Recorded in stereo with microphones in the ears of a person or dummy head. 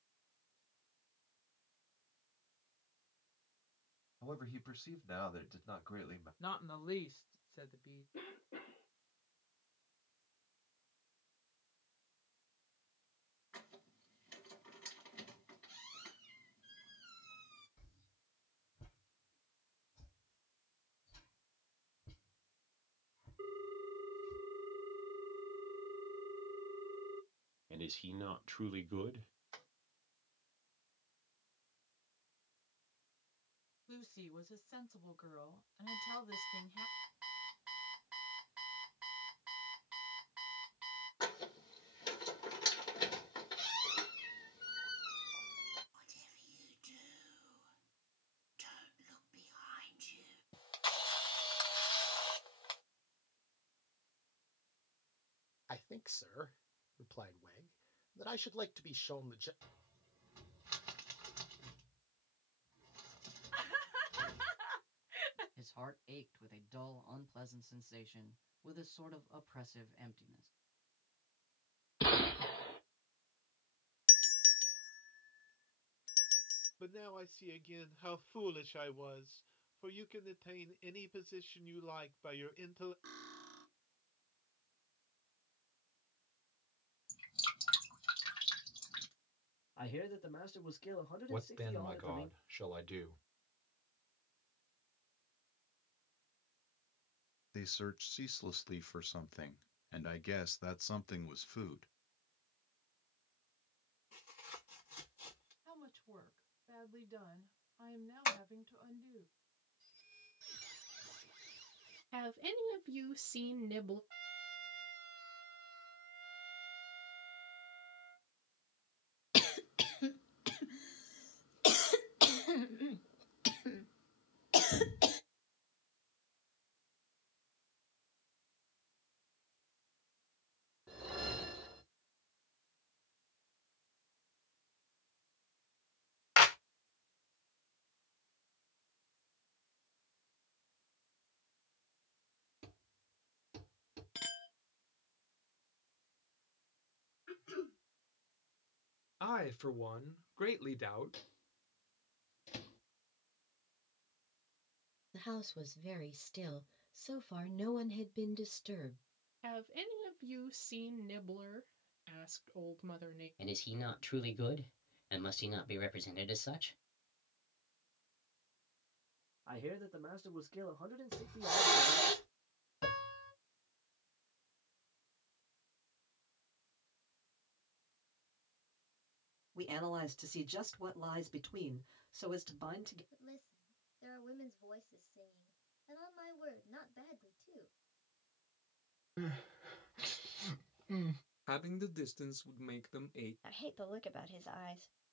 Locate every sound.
4.2 s a man speaking: 15° left (ahead or behind), 1.3 m
6.4 s a woman speaking: 25° left (ahead or behind), 0.6 m
8.1 s a cough: 45° left (ahead or behind), 1.0 m
13.5 s a squeak: centre (ahead or behind), 2 m
17.8 s a whoosh: 35° left (ahead or behind), 1.3 m
23.4 s a ringtone: 20° right (ahead or behind), 0.8 m
27.7 s a man speaking: 35° right (ahead or behind), 0.7 m
29.5 s tapping: 30° right (ahead or behind), 1.3 m
33.9 s a woman speaking: 60° left (ahead or behind), 1.5 m
35.9 s an alarm clock: 10° right (ahead or behind), 0.9 m
41.2 s a squeak: 20° left (ahead or behind), 1.1 m
45.9 s whispering: 45° right (ahead or behind), 0.8 m
50.5 s a camera shutter: 25° left (ahead or behind), 0.5 m
55.7 s a man speaking: 15° left (ahead or behind), 0.7 m
59.6 s a cupboard door: 15° right (ahead or behind), 1.5 m
63.5 s laughter: 15° right (ahead or behind), 1.1 m
65.6 s a man speaking: 10° right (ahead or behind), 1.6 m
72.0 s a gunshot: 15° left (ahead or behind), 1.1 m
74.1 s a doorbell: 50° left (ahead or behind), 0.8 m
76.8 s a man speaking: 10° left (ahead or behind), 0.6 m
83.0 s cutlery clinking: 55° right (ahead or behind), 1.2 m
87.1 s dripping: 30° left (ahead or behind), 1.3 m
89.8 s a man speaking: 50° left (ahead or behind), 1.0 m
91.3 s a man speaking: 10° right (ahead or behind), 1.3 m
97.5 s a man speaking: 60° left (ahead or behind), 0.5 m
104.1 s tearing paper: 20° left (ahead or behind), 1.1 m
105.7 s a woman speaking: 15° right (ahead or behind), 1.6 m
108.2 s tapping: 50° left (ahead or behind), 1.0 m
109.8 s a squeak: 30° right (ahead or behind), 1.8 m
112.1 s a woman speaking: 30° right (ahead or behind), 0.9 m
114.1 s a trumpet: 55° right (ahead or behind), 1.2 m
119.3 s a cough: 75° left (ahead or behind), 0.5 m
130.9 s a whoosh: 5° right (ahead or behind), 1.1 m
136.4 s a clap: 75° left (ahead or behind), 0.9 m
142.6 s a thud: 35° right (ahead or behind), 1.4 m
144.2 s a clink: 30° left (ahead or behind), 0.6 m
147.3 s throat clearing: 65° left (ahead or behind), 1.4 m
149.2 s a man speaking: 75° left (ahead or behind), 0.9 m
151.1 s a microwave: 35° left (ahead or behind), 0.6 m
155.1 s a woman speaking: 5° left (ahead or behind), 0.7 m
159.4 s a woman speaking: 40° right (ahead or behind), 0.8 m
163.4 s a man speaking: 50° left (ahead or behind), 1.0 m
169.5 s a man speaking: 25° right (ahead or behind), 0.8 m
171.1 s a hiss: centre (ahead or behind), 1.8 m
172.8 s a piano: 40° left (ahead or behind), 2 m
179.6 s a man speaking: 25° right (ahead or behind), 1.4 m
183.1 s a woman speaking: 75° left (ahead or behind), 1.3 m
189.2 s crying: 5° right (ahead or behind), 0.8 m
191.5 s a man speaking: 55° left (ahead or behind), 0.8 m
193.4 s a woman speaking: 5° left (ahead or behind), 0.8 m